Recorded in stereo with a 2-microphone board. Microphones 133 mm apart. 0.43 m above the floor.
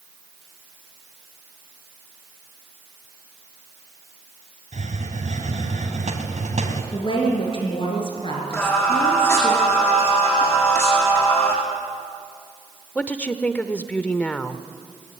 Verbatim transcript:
The way in which immortals practice. What did you think of his beauty now?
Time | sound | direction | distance
4.7 | a hiss | 65° right (ahead or behind) | 2.5 m
6.9 | a woman speaking | 40° left (ahead or behind) | 6 m
8.5 | singing | 15° left (ahead or behind) | 7 m
12.9 | a woman speaking | 10° left (ahead or behind) | 1.1 m